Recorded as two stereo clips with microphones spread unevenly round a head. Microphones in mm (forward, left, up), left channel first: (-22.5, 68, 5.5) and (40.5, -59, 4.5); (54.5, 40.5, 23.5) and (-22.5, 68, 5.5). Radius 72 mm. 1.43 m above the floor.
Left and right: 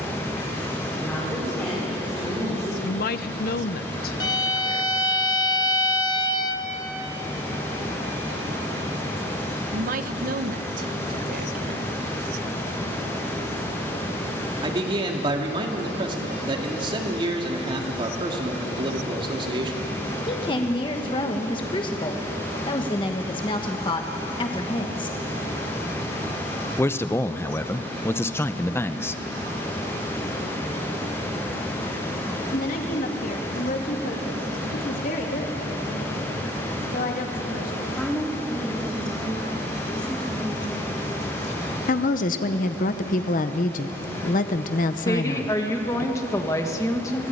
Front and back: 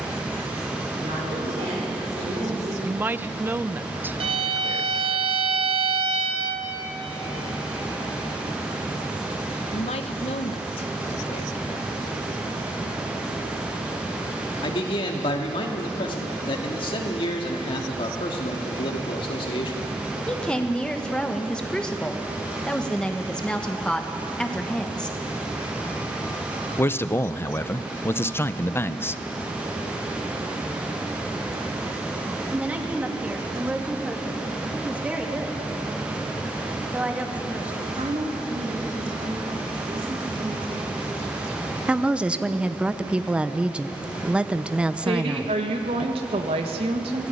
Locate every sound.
1.0 s a woman speaking: 165° right, 5.5 m
2.8 s a woman speaking: 95° left, 0.9 m
4.2 s a violin: straight behind, 1.2 m
9.7 s a woman speaking: 35° right, 1.2 m
14.6 s a man speaking: 5° right, 2.5 m
20.3 s a woman speaking: 60° left, 1.3 m
26.8 s a man speaking: 40° left, 0.9 m
32.5 s a woman speaking: 85° left, 3 m
37.8 s a woman speaking: 160° right, 3 m
41.9 s a woman speaking: 80° left, 0.9 m
45.0 s a woman speaking: 175° right, 1.7 m